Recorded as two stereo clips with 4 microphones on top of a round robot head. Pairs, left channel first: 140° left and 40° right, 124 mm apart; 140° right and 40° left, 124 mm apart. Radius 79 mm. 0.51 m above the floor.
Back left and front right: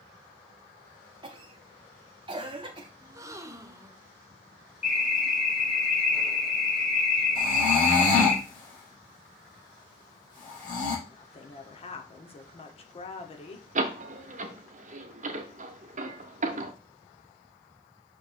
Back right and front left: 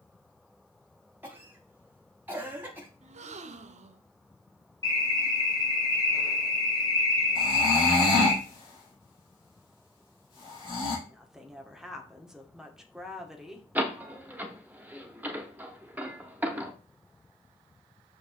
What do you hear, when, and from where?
1.2 s a cough: 25° right, 0.9 m
3.0 s a gasp: 25° left, 0.7 m
4.8 s an alarm: 160° left, 4.5 m
7.3 s snoring: 165° left, 4 m
11.1 s a woman speaking: 125° left, 1.3 m
13.8 s a door slam: 35° right, 0.8 m